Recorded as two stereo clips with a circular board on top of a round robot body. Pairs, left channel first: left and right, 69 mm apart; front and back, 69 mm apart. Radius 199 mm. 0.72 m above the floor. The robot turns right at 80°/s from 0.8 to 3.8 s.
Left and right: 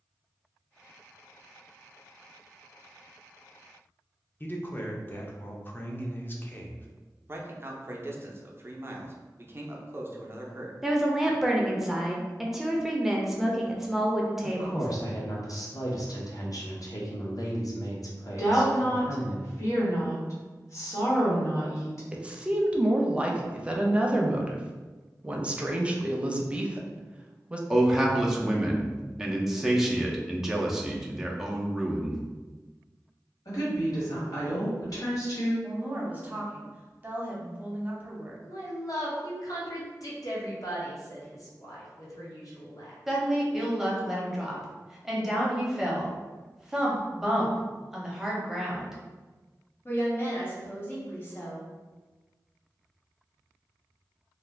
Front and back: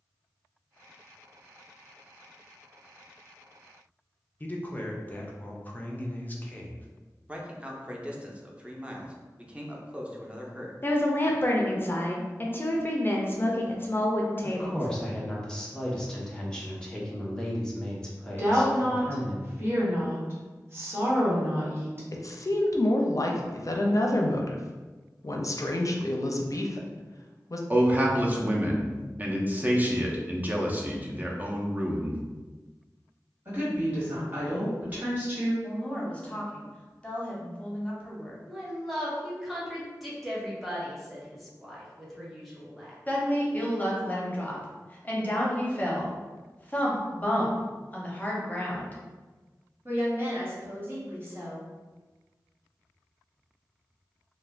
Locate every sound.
4.4 s a man speaking: 50° left, 0.7 m
7.3 s a man speaking: 115° right, 0.7 m
10.8 s a woman speaking: 5° right, 0.6 m
14.4 s a woman speaking: 80° left, 0.9 m
18.4 s a woman speaking: 130° left, 1.2 m
22.1 s a woman speaking: 20° right, 0.6 m
27.7 s a man speaking: 165° right, 0.7 m
33.5 s a woman speaking: 120° left, 1.5 m
35.6 s a woman speaking: 50° right, 1.0 m
38.5 s a woman speaking: 90° left, 1.2 m
43.1 s a woman speaking: 15° right, 1.0 m
49.9 s a woman speaking: 135° left, 1.3 m